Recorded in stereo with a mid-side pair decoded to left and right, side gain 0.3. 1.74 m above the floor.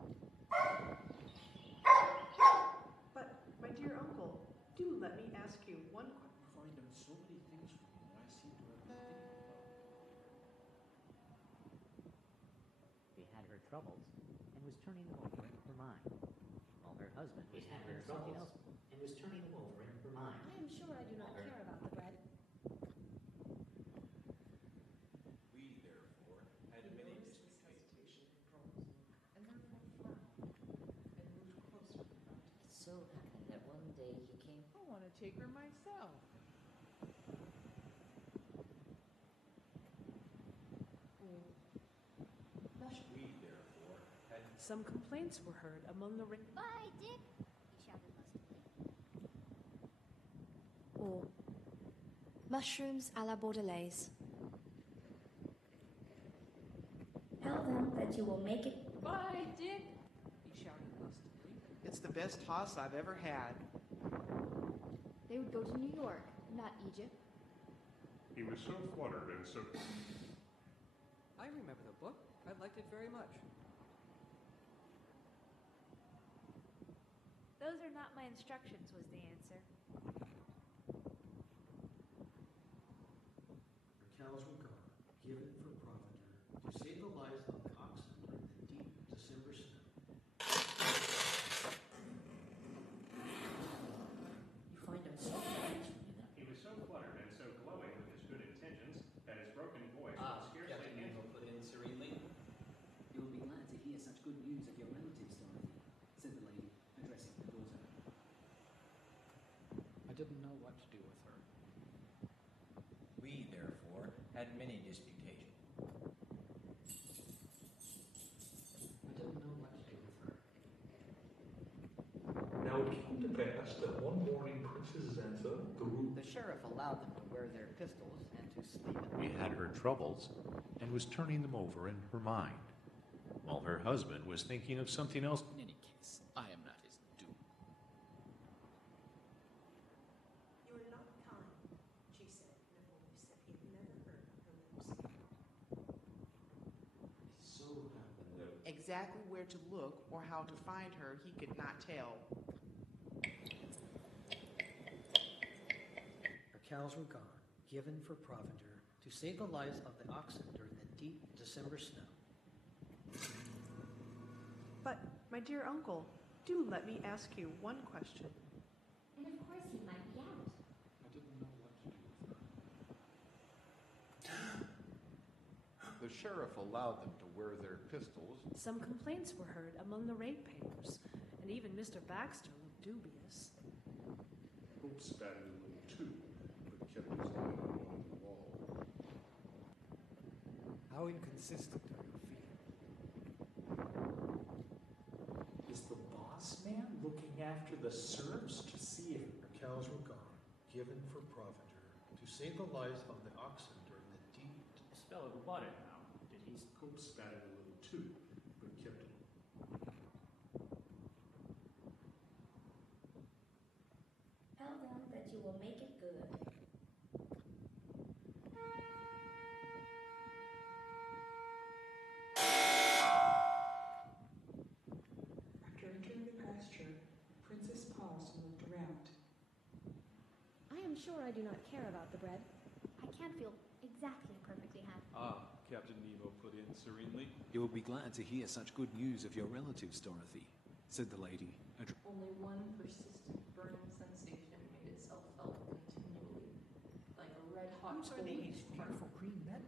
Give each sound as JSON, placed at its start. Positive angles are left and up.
{"t": 0.5, "sound": "a dog barking", "azimuth_deg": -25, "distance_m": 4.0}
{"t": 3.1, "sound": "a woman speaking", "azimuth_deg": 25, "distance_m": 2.5}
{"t": 6.4, "sound": "a man speaking", "azimuth_deg": 25, "distance_m": 2.0}
{"t": 8.9, "sound": "a guitar", "azimuth_deg": 15, "distance_m": 1.8}
{"t": 13.2, "sound": "a man speaking", "azimuth_deg": -25, "distance_m": 0.6}
{"t": 17.5, "sound": "a man speaking", "azimuth_deg": -50, "distance_m": 6.5}
{"t": 20.4, "sound": "a woman speaking", "azimuth_deg": 20, "distance_m": 1.6}
{"t": 25.5, "sound": "a man speaking", "azimuth_deg": -60, "distance_m": 3.0}
{"t": 26.8, "sound": "a woman speaking", "azimuth_deg": -50, "distance_m": 4.5}
{"t": 32.6, "sound": "a man speaking", "azimuth_deg": -50, "distance_m": 1.8}
{"t": 34.7, "sound": "a woman speaking", "azimuth_deg": 35, "distance_m": 0.5}
{"t": 41.2, "sound": "a woman speaking", "azimuth_deg": 55, "distance_m": 1.6}
{"t": 43.1, "sound": "a man speaking", "azimuth_deg": -40, "distance_m": 2.5}
{"t": 44.6, "sound": "a woman speaking", "azimuth_deg": 55, "distance_m": 0.8}
{"t": 46.5, "sound": "a woman speaking", "azimuth_deg": -60, "distance_m": 0.6}
{"t": 51.0, "sound": "a woman speaking", "azimuth_deg": 5, "distance_m": 0.5}
{"t": 57.4, "sound": "a woman speaking", "azimuth_deg": -40, "distance_m": 3.5}
{"t": 58.9, "sound": "a woman speaking", "azimuth_deg": 40, "distance_m": 1.8}
{"t": 61.8, "sound": "a man speaking", "azimuth_deg": 30, "distance_m": 1.0}
{"t": 65.3, "sound": "a woman speaking", "azimuth_deg": 45, "distance_m": 0.8}
{"t": 68.4, "sound": "a man speaking", "azimuth_deg": 65, "distance_m": 1.5}
{"t": 69.7, "sound": "a snare drum", "azimuth_deg": -45, "distance_m": 7.0}
{"t": 71.4, "sound": "a man speaking", "azimuth_deg": 55, "distance_m": 1.1}
{"t": 77.6, "sound": "a woman speaking", "azimuth_deg": 15, "distance_m": 1.1}
{"t": 84.0, "sound": "a man speaking", "azimuth_deg": 60, "distance_m": 3.0}
{"t": 90.4, "sound": "tearing paper", "azimuth_deg": 25, "distance_m": 0.8}
{"t": 91.9, "sound": "a zipper", "azimuth_deg": 60, "distance_m": 3.0}
{"t": 94.7, "sound": "a man speaking", "azimuth_deg": -60, "distance_m": 2.5}
{"t": 96.4, "sound": "a man speaking", "azimuth_deg": -45, "distance_m": 3.0}
{"t": 100.2, "sound": "a man speaking", "azimuth_deg": 70, "distance_m": 3.0}
{"t": 103.1, "sound": "a man speaking", "azimuth_deg": -5, "distance_m": 2.5}
{"t": 110.1, "sound": "a man speaking", "azimuth_deg": -60, "distance_m": 1.1}
{"t": 113.2, "sound": "a man speaking", "azimuth_deg": 20, "distance_m": 2.5}
{"t": 116.8, "sound": "keys jangling", "azimuth_deg": -65, "distance_m": 5.5}
{"t": 119.1, "sound": "a man speaking", "azimuth_deg": -45, "distance_m": 6.5}
{"t": 122.6, "sound": "a man speaking", "azimuth_deg": -60, "distance_m": 6.5}
{"t": 126.2, "sound": "a man speaking", "azimuth_deg": -5, "distance_m": 1.9}
{"t": 129.2, "sound": "a man speaking", "azimuth_deg": 40, "distance_m": 0.9}
{"t": 135.5, "sound": "a man speaking", "azimuth_deg": -50, "distance_m": 0.6}
{"t": 140.6, "sound": "a woman speaking", "azimuth_deg": -50, "distance_m": 6.0}
{"t": 147.3, "sound": "a man speaking", "azimuth_deg": -70, "distance_m": 4.0}
{"t": 148.7, "sound": "a woman speaking", "azimuth_deg": 20, "distance_m": 1.4}
{"t": 153.2, "sound": "dripping", "azimuth_deg": -35, "distance_m": 0.7}
{"t": 156.5, "sound": "a man speaking", "azimuth_deg": 15, "distance_m": 1.6}
{"t": 163.1, "sound": "a splash", "azimuth_deg": 35, "distance_m": 2.5}
{"t": 164.8, "sound": "a woman speaking", "azimuth_deg": -5, "distance_m": 1.2}
{"t": 169.2, "sound": "a woman speaking", "azimuth_deg": -45, "distance_m": 3.5}
{"t": 171.0, "sound": "a man speaking", "azimuth_deg": -40, "distance_m": 3.5}
{"t": 174.2, "sound": "a gasp", "azimuth_deg": -50, "distance_m": 3.5}
{"t": 176.0, "sound": "a man speaking", "azimuth_deg": -20, "distance_m": 1.5}
{"t": 178.6, "sound": "a woman speaking", "azimuth_deg": 20, "distance_m": 1.1}
{"t": 184.8, "sound": "a man speaking", "azimuth_deg": -35, "distance_m": 3.5}
{"t": 190.9, "sound": "a man speaking", "azimuth_deg": 70, "distance_m": 0.7}
{"t": 195.7, "sound": "a man speaking", "azimuth_deg": -55, "distance_m": 3.5}
{"t": 199.4, "sound": "a man speaking", "azimuth_deg": 20, "distance_m": 2.5}
{"t": 204.9, "sound": "a man speaking", "azimuth_deg": 55, "distance_m": 2.0}
{"t": 206.8, "sound": "a man speaking", "azimuth_deg": 70, "distance_m": 3.5}
{"t": 214.6, "sound": "a woman speaking", "azimuth_deg": -65, "distance_m": 3.5}
{"t": 218.5, "sound": "a flute", "azimuth_deg": -60, "distance_m": 4.5}
{"t": 222.4, "sound": "an alarm", "azimuth_deg": -55, "distance_m": 4.5}
{"t": 225.6, "sound": "a woman speaking", "azimuth_deg": -50, "distance_m": 6.5}
{"t": 230.7, "sound": "a woman speaking", "azimuth_deg": -45, "distance_m": 0.6}
{"t": 233.0, "sound": "a woman speaking", "azimuth_deg": -45, "distance_m": 1.3}
{"t": 235.1, "sound": "a man speaking", "azimuth_deg": 70, "distance_m": 0.8}
{"t": 237.5, "sound": "a man speaking", "azimuth_deg": 10, "distance_m": 0.7}
{"t": 242.0, "sound": "a woman speaking", "azimuth_deg": -55, "distance_m": 4.5}
{"t": 247.9, "sound": "a man speaking", "azimuth_deg": -35, "distance_m": 2.0}